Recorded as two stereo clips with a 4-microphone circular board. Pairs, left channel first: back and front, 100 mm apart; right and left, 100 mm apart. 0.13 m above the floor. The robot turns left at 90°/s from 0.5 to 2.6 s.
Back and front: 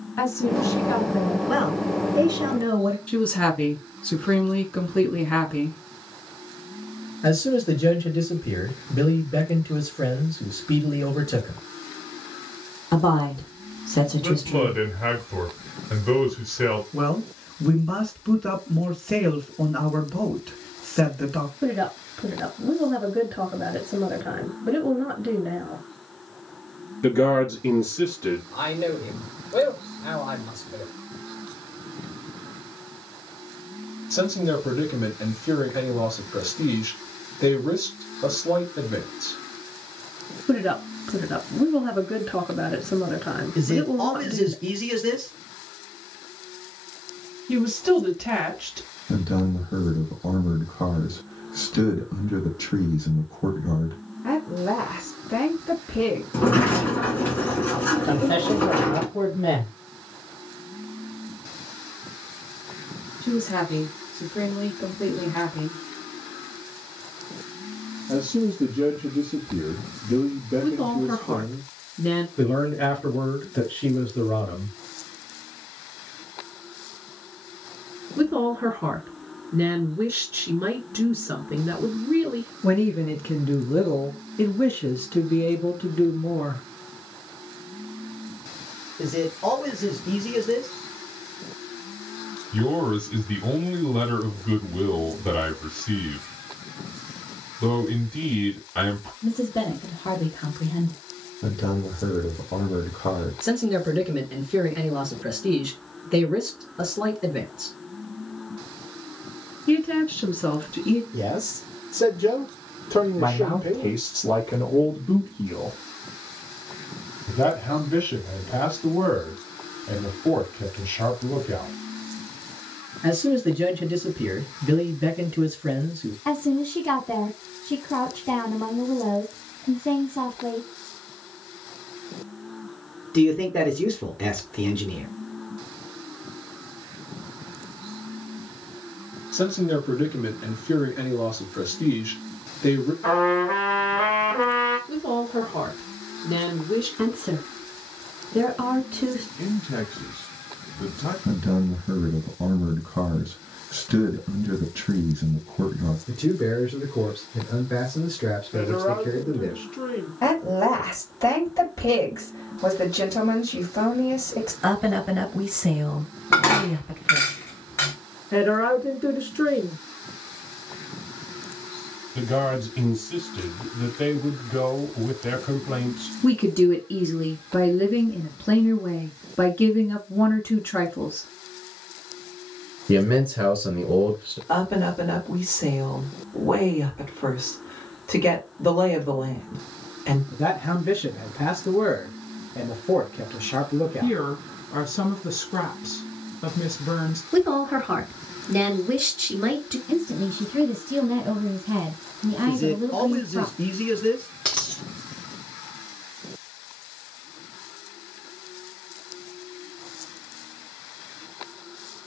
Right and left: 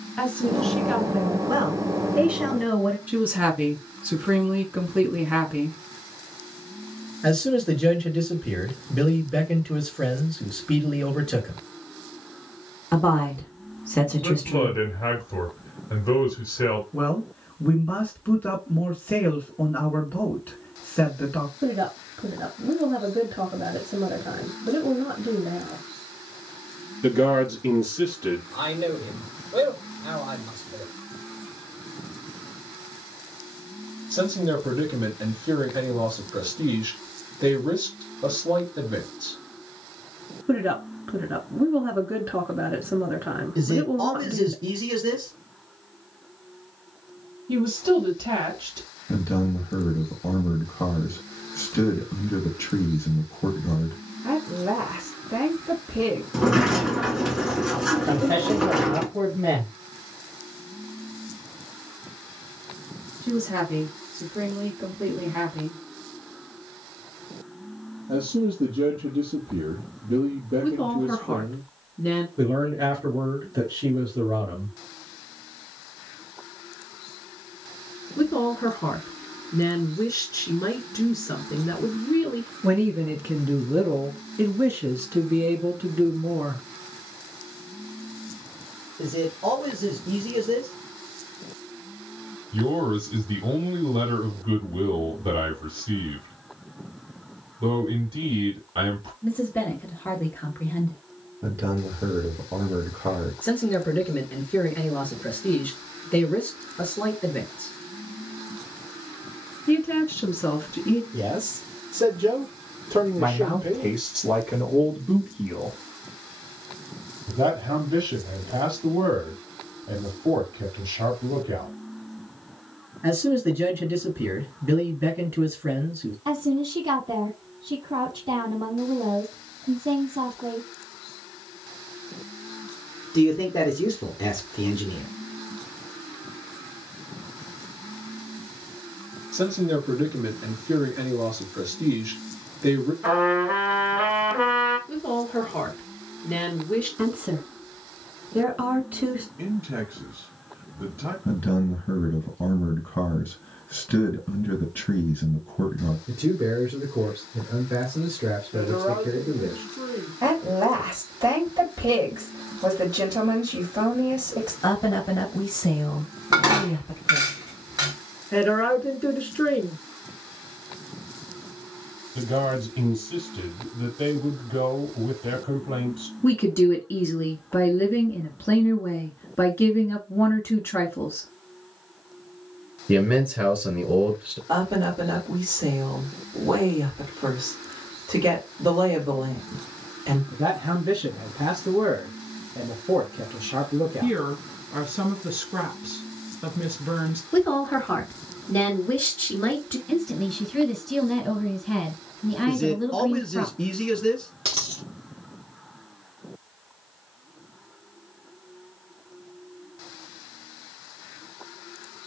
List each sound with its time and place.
0.2 s a woman speaking: 155° right, 1.2 m; by 1.4 s 125° left, 1.2 m
1.5 s a woman speaking: 90° left, 1.2 m; by 3.0 s 10° right, 1.2 m
3.1 s a woman speaking: 125° left, 1.1 m
7.2 s a man speaking: 170° right, 2 m
12.9 s a woman speaking: 160° right, 2 m
14.2 s a man speaking: 85° right, 1.8 m
16.9 s a man speaking: 105° right, 1.4 m
21.6 s a woman speaking: 70° left, 2 m
27.0 s a man speaking: 130° left, 1.8 m
28.5 s a man speaking: 125° left, 3.5 m
34.1 s a man speaking: 125° left, 3.5 m
40.5 s a woman speaking: 105° left, 1.2 m
43.5 s a man speaking: 80° left, 2.5 m
47.5 s a woman speaking: 80° left, 3 m
49.1 s a man speaking: 145° right, 2 m
54.2 s a woman speaking: 110° left, 1.4 m
56.3 s a sliding door: 160° left, 1.5 m
58.0 s a man speaking: 140° left, 3 m
63.2 s a woman speaking: 120° left, 2 m
68.1 s a man speaking: 70° left, 3 m
70.6 s a woman speaking: 140° right, 1.3 m
72.4 s a man speaking: 110° left, 2.5 m
78.2 s a woman speaking: 55° right, 1.6 m
82.6 s a man speaking: 130° left, 1.3 m
89.0 s a man speaking: 85° left, 2.5 m
92.5 s a man speaking: 100° left, 3.5 m
99.2 s a woman speaking: 155° right, 2.0 m
101.4 s a man speaking: 145° left, 2.5 m
103.4 s a man speaking: 70° right, 1.4 m
109.7 s a woman speaking: 125° right, 1.3 m
111.1 s a man speaking: 130° left, 3 m
113.2 s a man speaking: 165° left, 2 m
117.3 s a man speaking: 115° left, 3.5 m
123.0 s a man speaking: 50° left, 1.7 m
126.2 s a woman speaking: 105° left, 3.5 m
133.1 s a man speaking: 110° right, 1.4 m
139.3 s a man speaking: 130° left, 2 m
143.0 s a trumpet: 145° left, 2 m
144.9 s a woman speaking: 165° right, 2.5 m
147.0 s a woman speaking: 45° left, 1.6 m
149.4 s a man speaking: 130° left, 2 m
151.2 s a man speaking: 40° right, 1.3 m
156.1 s a man speaking: 100° left, 2 m
158.5 s a woman speaking: 100° left, 3 m
160.2 s a woman speaking: 125° left, 3.5 m
164.6 s a woman speaking: 75° right, 1.7 m
166.3 s dishes clattering: 120° left, 1.5 m
168.3 s a woman speaking: 145° right, 1.8 m
172.2 s a man speaking: 85° left, 3.5 m
176.2 s a woman speaking: 135° right, 1.5 m
182.9 s a man speaking: 40° left, 1.2 m
184.5 s a woman speaking: 120° left, 3.5 m
190.3 s a man speaking: 120° left, 1.8 m
194.0 s a woman speaking: 145° left, 1.5 m
197.3 s a woman speaking: 60° right, 1.7 m
199.9 s a woman speaking: 10° right, 1.3 m
202.5 s a man speaking: 160° right, 1.1 m
204.4 s a dropped coin: 100° left, 2.5 m